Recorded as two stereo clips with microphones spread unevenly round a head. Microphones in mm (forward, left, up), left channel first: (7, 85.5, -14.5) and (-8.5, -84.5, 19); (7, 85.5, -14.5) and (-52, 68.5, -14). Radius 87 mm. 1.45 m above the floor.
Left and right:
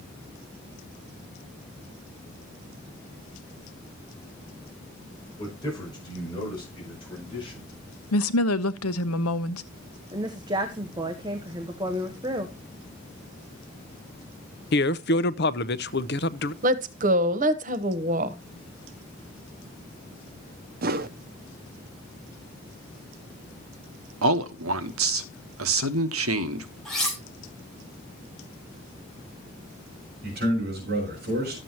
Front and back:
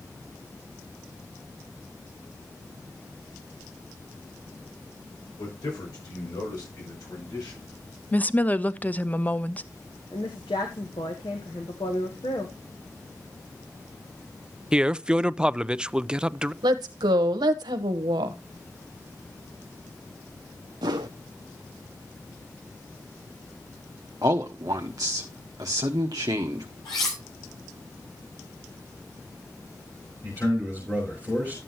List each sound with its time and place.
5.4 s a man speaking: 15° left, 6 m; by 7.7 s 20° left, 9 m
8.1 s a woman speaking: 80° left, 0.9 m
10.1 s a woman speaking: 25° right, 1.1 m
14.7 s a man speaking: 120° left, 0.6 m
16.6 s a woman speaking: 140° right, 1.1 m
20.8 s a whoosh: 135° right, 0.7 m
24.2 s a man speaking: 100° right, 1.0 m
26.9 s cutlery clinking: 5° right, 6 m
30.2 s a man speaking: 60° right, 5.5 m